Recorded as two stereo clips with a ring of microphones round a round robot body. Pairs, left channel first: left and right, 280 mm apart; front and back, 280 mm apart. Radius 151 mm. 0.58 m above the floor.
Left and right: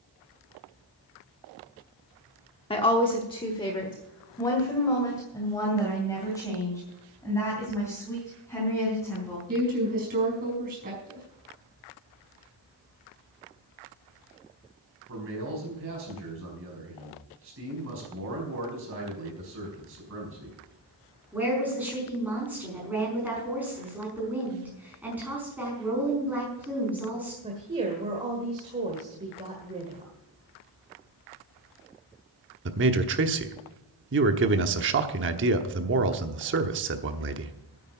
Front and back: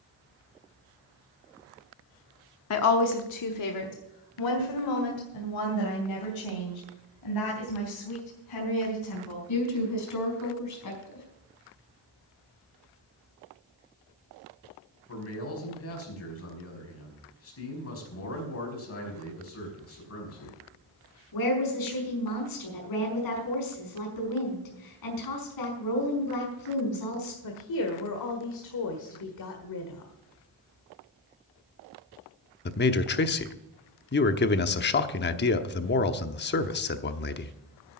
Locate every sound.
2.7 s a woman speaking: 20° left, 0.9 m; by 9.4 s 10° left, 4.5 m
9.5 s a woman speaking: 25° right, 5 m
15.1 s a man speaking: 40° right, 5 m
21.3 s a woman speaking: 5° right, 5.5 m
27.4 s a woman speaking: 20° right, 1.7 m
32.6 s a man speaking: 45° right, 0.9 m